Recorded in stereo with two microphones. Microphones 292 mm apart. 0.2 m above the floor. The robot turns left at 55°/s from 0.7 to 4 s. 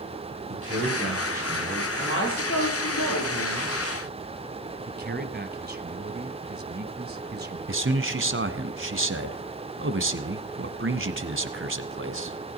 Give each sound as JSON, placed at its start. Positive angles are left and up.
{"t": 0.5, "sound": "a man speaking", "azimuth_deg": -135, "distance_m": 5.5}
{"t": 2.0, "sound": "a woman speaking", "azimuth_deg": 150, "distance_m": 4.5}
{"t": 4.9, "sound": "a man speaking", "side_deg": -35, "distance_m": 1.3}
{"t": 7.7, "sound": "a man speaking", "side_deg": -45, "distance_m": 1.4}